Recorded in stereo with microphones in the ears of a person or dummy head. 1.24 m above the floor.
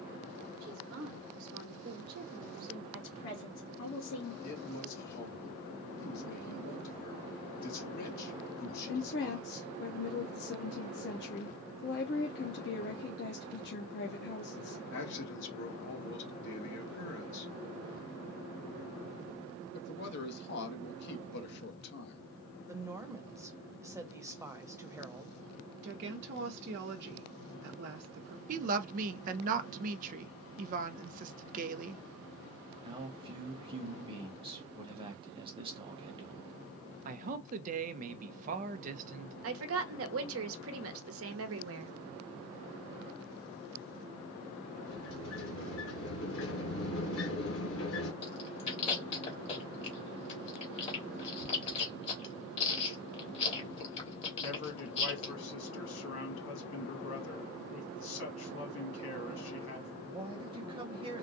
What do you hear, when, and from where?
0.6 s a woman speaking: 40° right (ahead or behind), 1.0 m; by 2.8 s 35° right (ahead or behind), 1.2 m
2.9 s a woman speaking: 85° left, 2 m
4.4 s a man speaking: 55° left (ahead or behind), 1.5 m
8.9 s a woman speaking: 55° left (ahead or behind), 0.5 m
14.9 s a man speaking: 65° left (ahead or behind), 1.5 m
19.7 s a man speaking: 60° left (ahead or behind), 1.1 m
22.7 s a woman speaking: 10° right (ahead or behind), 0.7 m
25.8 s a woman speaking: 60° right (ahead or behind), 0.8 m
28.5 s a woman speaking: 45° right (ahead or behind), 0.5 m
32.9 s a man speaking: 20° right (ahead or behind), 0.9 m
37.0 s a man speaking: 40° right (ahead or behind), 0.6 m
39.4 s a woman speaking: 65° right (ahead or behind), 0.9 m
44.9 s a sliding door: 65° left (ahead or behind), 1.0 m
48.2 s chewing: 35° left (ahead or behind), 1.5 m
54.4 s a man speaking: 75° left (ahead or behind), 1.6 m
60.0 s a man speaking: 20° right (ahead or behind), 0.8 m